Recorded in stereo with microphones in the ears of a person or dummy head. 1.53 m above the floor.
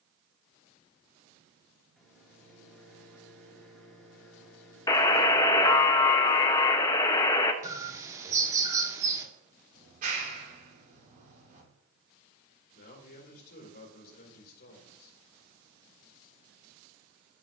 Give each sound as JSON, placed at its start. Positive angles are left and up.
{"t": 2.0, "sound": "a microwave", "side_deg": 0, "distance_m": 1.8}
{"t": 4.9, "sound": "a buzzer", "side_deg": 20, "distance_m": 0.6}
{"t": 7.6, "sound": "a bird", "side_deg": -20, "distance_m": 1.1}
{"t": 9.7, "sound": "a clap", "side_deg": -45, "distance_m": 3.0}
{"t": 12.8, "sound": "a man speaking", "side_deg": 50, "distance_m": 1.9}